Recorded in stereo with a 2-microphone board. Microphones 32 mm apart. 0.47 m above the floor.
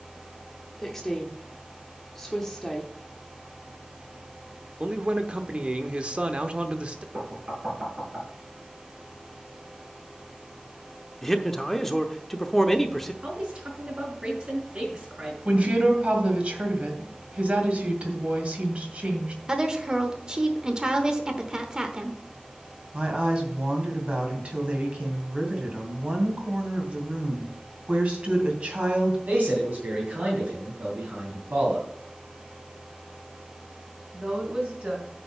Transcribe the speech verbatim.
sixteen. Swiss steak. Only when accompanying his son out onto the stage. Hypnotize or to perform any persi- Always talking about grapes and figs, cried. When Fyodor Pavlovich heard of it, his attitude to the boy seemed changed. Others hurled cheap and childish epithets at them. My eyes wandered about until they became riveted on one corner of the room, where stood a child. They said it was very kind of him, though behind him followed. Though it was done,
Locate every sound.
0.8 s a woman speaking: 10° left (ahead or behind), 1.1 m
4.8 s a man speaking: 40° right (ahead or behind), 0.8 m
7.1 s knocking: 55° right (ahead or behind), 4 m
11.2 s a man speaking: 10° left (ahead or behind), 0.9 m
13.2 s a woman speaking: 40° right (ahead or behind), 5 m
15.4 s a woman speaking: 45° right (ahead or behind), 2 m
19.5 s a woman speaking: 25° right (ahead or behind), 1.0 m
22.9 s a woman speaking: 45° right (ahead or behind), 2.5 m
29.3 s a man speaking: 60° right (ahead or behind), 3 m
34.1 s a woman speaking: 45° right (ahead or behind), 4 m